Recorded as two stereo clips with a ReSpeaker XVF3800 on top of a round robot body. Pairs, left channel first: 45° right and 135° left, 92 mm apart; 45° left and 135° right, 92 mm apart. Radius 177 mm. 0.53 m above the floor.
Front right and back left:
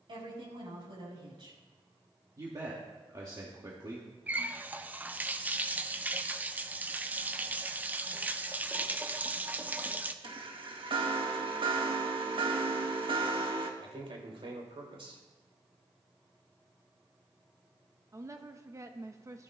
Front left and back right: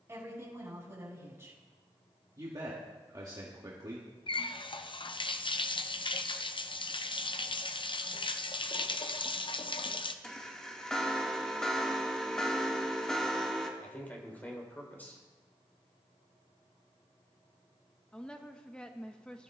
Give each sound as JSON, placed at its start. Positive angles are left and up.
{"t": 0.1, "sound": "a woman speaking", "azimuth_deg": 165, "distance_m": 4.5}
{"t": 2.4, "sound": "a man speaking", "azimuth_deg": 180, "distance_m": 2.0}
{"t": 4.3, "sound": "a running tap", "azimuth_deg": 65, "distance_m": 0.8}
{"t": 10.2, "sound": "a chime", "azimuth_deg": 130, "distance_m": 1.5}
{"t": 13.8, "sound": "a man speaking", "azimuth_deg": 115, "distance_m": 3.0}
{"t": 18.1, "sound": "a woman speaking", "azimuth_deg": 120, "distance_m": 1.0}